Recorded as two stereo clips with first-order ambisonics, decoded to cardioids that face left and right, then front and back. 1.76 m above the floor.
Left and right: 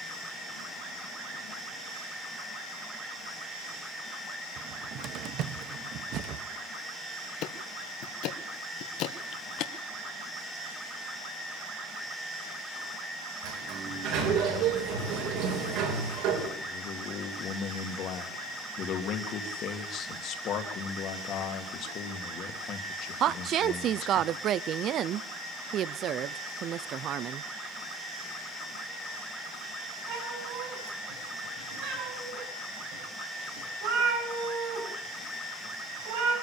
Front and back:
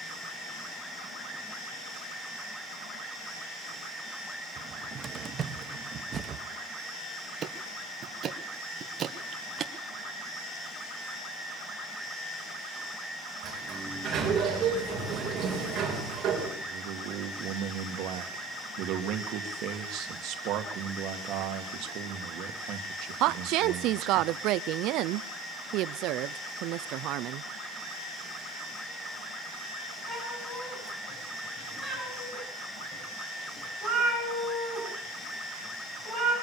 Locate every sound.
4.6 s a cupboard door: 120° right, 1.4 m
7.4 s ticking: 125° left, 1.3 m
13.4 s a sliding door: 120° right, 6.5 m
16.6 s a man speaking: 140° left, 2.5 m
23.2 s a woman speaking: 145° right, 0.6 m
30.1 s a cat meowing: 75° right, 8.5 m